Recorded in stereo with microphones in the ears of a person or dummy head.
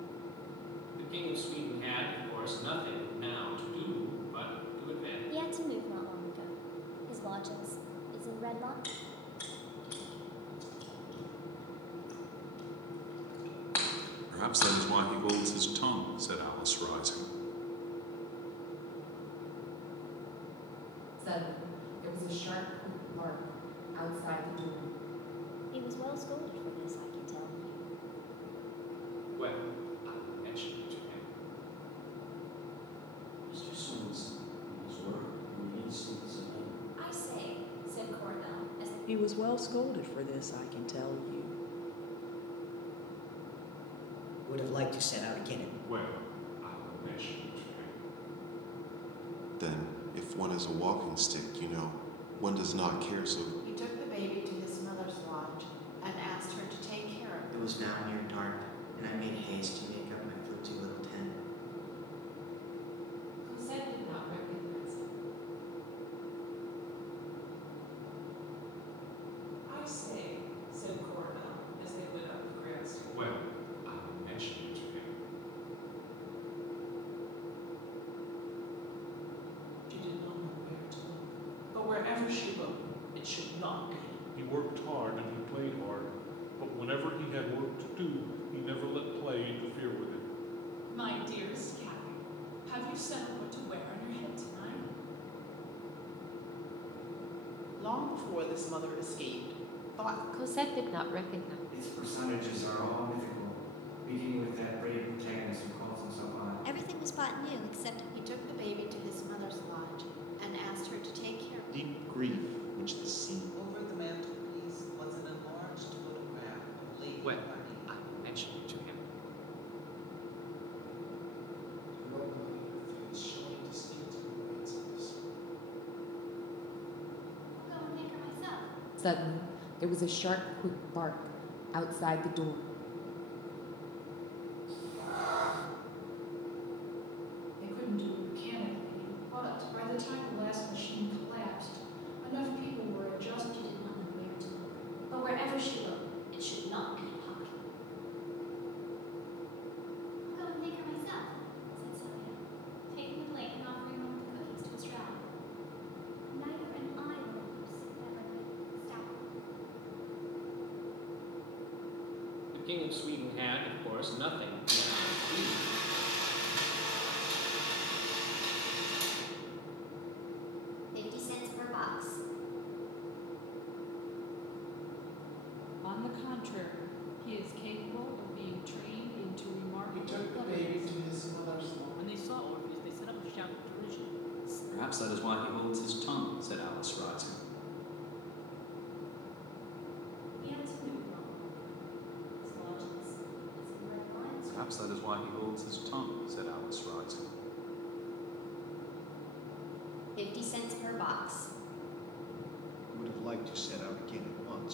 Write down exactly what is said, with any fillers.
The King of Sweden had, of course, nothing now to do but to advance. He had to move not long ago. His lodgings is in Redlock. Perhaps that is why he holds his tongue, said Alice, rising. Suddenly, there was a sharp, quick bark outside the door. He was well scolded for this, I can tell you. Well, I mentioned it to him. Mister Swanson, his work and the instincts of him. I say, said Cornell. As he was well scolded for this, I can tell you. Would have liked to set out again. Well, I'll mention it to him. Then, if one is a walking stick, you know, one does not care so. He took the baby to his mother's lodge and asked her to take care of it. It was now near dark, and I made haste to make up my flimsy little tent. Cosette did not recognize him. I say, said Cornell, as they went up the grass. Well, I'll mention it to him. She did not know where to look, but wherever she looked, it should not be. He worked hard and he played hard, but whenever he had work to do, he never let play interfere with it. My dearest Kathy, have you settled what to wear on your head tonight? Long before this mother escaped, thought Cosette did not recognize. Its personages are all mythical, beginning with that brave protagonist who calls himself on. Everything was bought new, except he took the baby to his mother's lodge and asked her to take care of it. Deep grief which the scene. Over the mantelpiece was an enlarged photograph of Lady Well, I mentioned it to him. The robbery of face showing distinctive glances. I'll go and make her myself. Suddenly, there was a sharp, quick bark outside the door. They couldn't do it mechanically, but by the time the last machine collapsed, enough people were adjusted. She did not know where to look, but wherever she looked, it should not be a pocket. I'll go and make her myself, said Sylvia, taking the plate and offering one of the cookies to Estrada. Neither an eye will lose, Beverly. Stop. The King of Sweden had, of course, nothing now to do. Fifty cents per box. On the contrary, he is capable of being trained into remarkable. He took the baby to his mother's lodge. When they saw Orpheus, they set up a shout of derision. Perhaps that is why he holds his tongue, said Alice, rising. He had to move on. His lodgings is in Red Lions. Perhaps that is why he holds his tongue, said Alice, rising. Fifty cents per box. Would have liked to set out again at once.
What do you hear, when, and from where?
1.0 s a man speaking: 70° right (ahead or behind), 3 m
5.3 s a woman speaking: 15° right (ahead or behind), 0.6 m
8.8 s chewing: 5° left (ahead or behind), 1.4 m
14.3 s a man speaking: 50° right (ahead or behind), 0.8 m
21.2 s a woman speaking: 85° right, 2 m
25.7 s a woman speaking: 30° left (ahead or behind), 0.6 m
29.4 s a man speaking: 70° right (ahead or behind), 3 m
33.5 s a man speaking: 25° right (ahead or behind), 1.6 m
37.0 s a woman speaking: 80° right, 2.5 m
39.1 s a woman speaking: 45° left (ahead or behind), 0.5 m
44.5 s a man speaking: 50° left (ahead or behind), 1.0 m
45.9 s a man speaking: 25° right (ahead or behind), 1.2 m
49.6 s a man speaking: 20° right (ahead or behind), 0.7 m
53.6 s a woman speaking: 10° right (ahead or behind), 1.6 m
57.5 s a man speaking: 55° right (ahead or behind), 1.1 m
63.4 s a woman speaking: 35° right (ahead or behind), 3 m
69.7 s a woman speaking: 45° right (ahead or behind), 4.5 m
73.1 s a man speaking: 70° right (ahead or behind), 3 m
79.9 s a woman speaking: 80° right, 3.5 m
84.3 s a man speaking: 10° right (ahead or behind), 0.9 m
90.9 s a woman speaking: 80° right, 3 m
97.8 s a woman speaking: 5° right (ahead or behind), 1.5 m
100.3 s a woman speaking: centre (ahead or behind), 0.6 m
101.7 s a man speaking: 55° right (ahead or behind), 3 m
106.7 s a woman speaking: 40° left (ahead or behind), 0.7 m
108.1 s a woman speaking: 50° right (ahead or behind), 1.4 m
111.7 s a man speaking: 35° right (ahead or behind), 1.0 m
113.6 s a woman speaking: 15° right (ahead or behind), 2.5 m
117.2 s a man speaking: 65° right (ahead or behind), 0.7 m
121.9 s a man speaking: 75° right (ahead or behind), 4 m
127.6 s a woman speaking: 65° right (ahead or behind), 3 m
129.0 s a woman speaking: 25° left (ahead or behind), 0.5 m
134.7 s a cat meowing: 65° right (ahead or behind), 1.1 m
137.6 s a woman speaking: 65° right (ahead or behind), 4 m
143.5 s a woman speaking: 35° right (ahead or behind), 3.5 m
150.3 s a woman speaking: 85° right, 3.5 m
156.3 s a woman speaking: 20° right (ahead or behind), 1.3 m
162.5 s a man speaking: 25° right (ahead or behind), 1.2 m
164.7 s a blender: 75° right (ahead or behind), 3.5 m
170.9 s a woman speaking: 60° left (ahead or behind), 1.4 m
175.8 s a woman speaking: 30° left (ahead or behind), 1.0 m
179.9 s a woman speaking: 60° right (ahead or behind), 1.7 m
182.0 s a man speaking: 75° left (ahead or behind), 0.6 m
184.7 s a man speaking: 30° left (ahead or behind), 1.1 m
190.4 s a woman speaking: 40° right (ahead or behind), 3 m
194.5 s a man speaking: 20° right (ahead or behind), 0.6 m
200.2 s a woman speaking: 35° left (ahead or behind), 1.1 m
202.9 s a man speaking: 5° left (ahead or behind), 0.9 m